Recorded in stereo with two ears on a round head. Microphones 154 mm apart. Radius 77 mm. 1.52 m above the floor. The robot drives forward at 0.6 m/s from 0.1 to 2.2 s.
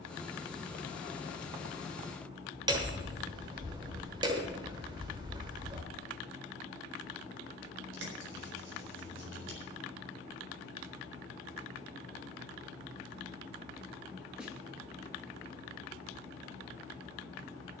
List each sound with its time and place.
2.7 s hammering: 25° right (ahead or behind), 1.4 m
7.9 s a bird: 80° right, 4.5 m
14.4 s a snare drum: 5° right (ahead or behind), 2.5 m